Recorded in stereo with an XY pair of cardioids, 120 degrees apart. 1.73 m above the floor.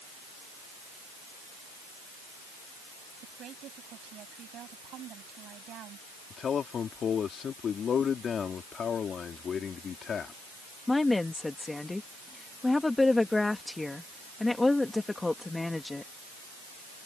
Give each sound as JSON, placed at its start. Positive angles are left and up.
{"t": 3.2, "sound": "a woman speaking", "azimuth_deg": -65}
{"t": 6.3, "sound": "a man speaking", "azimuth_deg": 45}
{"t": 10.9, "sound": "a woman speaking", "azimuth_deg": 15}